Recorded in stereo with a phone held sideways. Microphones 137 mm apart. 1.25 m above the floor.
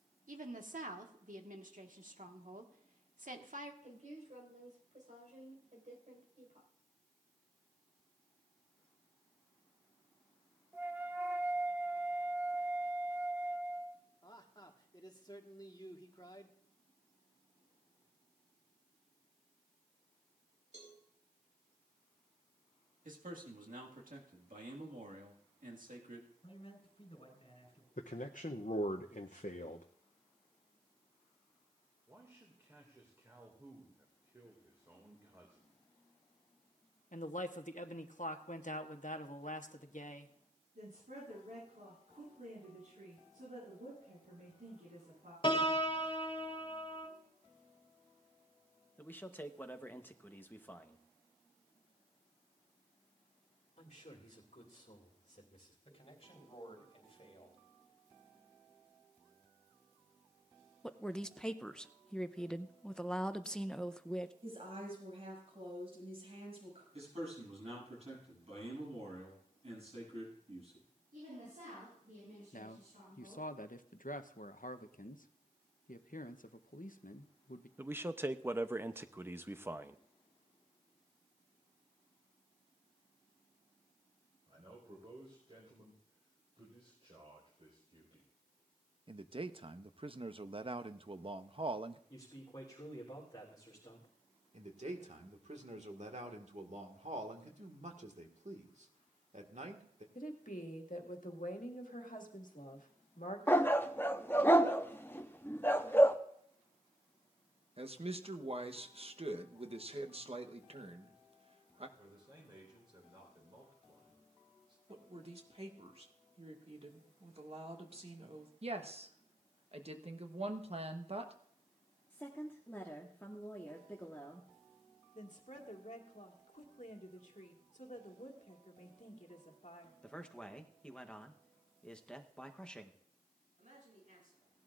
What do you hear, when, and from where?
0.3 s a woman speaking: 75° right (ahead or behind), 1.5 m
3.8 s a woman speaking: 65° right (ahead or behind), 4.5 m
10.7 s a flute: 15° right (ahead or behind), 1.0 m
14.2 s a man speaking: 30° left (ahead or behind), 1.5 m
20.7 s a cowbell: 60° right (ahead or behind), 3 m
23.1 s a man speaking: 80° right, 1.8 m
26.4 s a man speaking: 40° left (ahead or behind), 4 m
28.0 s a man speaking: 70° left (ahead or behind), 0.6 m
32.1 s a man speaking: 20° right (ahead or behind), 2 m
37.1 s a man speaking: 70° left (ahead or behind), 1.0 m
40.8 s a woman speaking: 80° right, 9 m
45.4 s a piano: 35° left (ahead or behind), 1.4 m
49.0 s a man speaking: 15° left (ahead or behind), 0.9 m
53.8 s a man speaking: 55° left (ahead or behind), 2 m
55.9 s a man speaking: 45° left (ahead or behind), 3.5 m
60.8 s a woman speaking: 5° left (ahead or behind), 0.5 m
64.4 s a woman speaking: 45° right (ahead or behind), 6 m
66.9 s a man speaking: 50° right (ahead or behind), 8 m
71.1 s a woman speaking: 85° right, 8.5 m
72.5 s a man speaking: 80° left, 0.7 m
77.8 s a man speaking: 15° right (ahead or behind), 0.6 m
84.5 s a man speaking: 50° right (ahead or behind), 4.5 m
89.1 s a man speaking: 40° right (ahead or behind), 0.6 m
92.1 s a man speaking: 30° left (ahead or behind), 3 m
94.5 s a man speaking: 60° right (ahead or behind), 1.6 m
100.2 s a woman speaking: 75° left (ahead or behind), 1.7 m
103.5 s a dog barking: 15° left (ahead or behind), 0.7 m
107.8 s a man speaking: 45° right (ahead or behind), 0.9 m
112.0 s a man speaking: 35° right (ahead or behind), 3.5 m
114.9 s a woman speaking: 45° right (ahead or behind), 1.9 m
118.6 s a woman speaking: 45° right (ahead or behind), 1.1 m
122.1 s a woman speaking: 15° left (ahead or behind), 1.2 m
125.2 s a woman speaking: 60° left (ahead or behind), 1.9 m
130.0 s a man speaking: 5° left (ahead or behind), 0.9 m
133.6 s a man speaking: 65° right (ahead or behind), 9 m